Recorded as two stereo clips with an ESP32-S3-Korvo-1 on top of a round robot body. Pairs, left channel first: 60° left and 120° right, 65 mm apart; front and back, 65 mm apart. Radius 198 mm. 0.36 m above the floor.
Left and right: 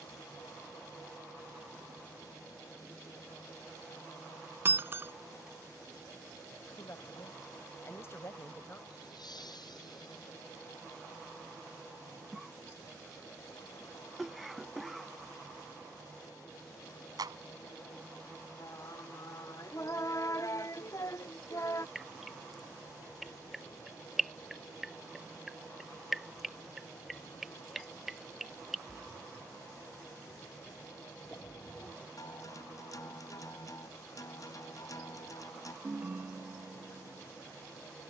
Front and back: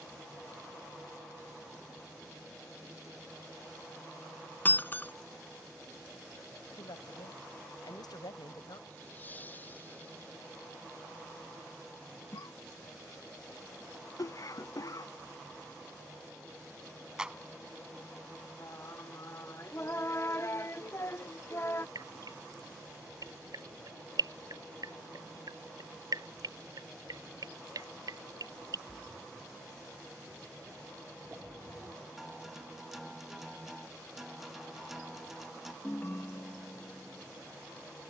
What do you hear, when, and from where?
4.7 s breaking glass: 65° right
6.8 s a woman speaking: 5° left
8.9 s laughter: 65° left
12.3 s a cough: 35° right
17.2 s a clap: 100° right
18.6 s singing: 40° left
21.9 s dripping: 150° left
28.9 s a splash: 110° left
32.2 s a guitar: 95° left
35.8 s a ringtone: 60° right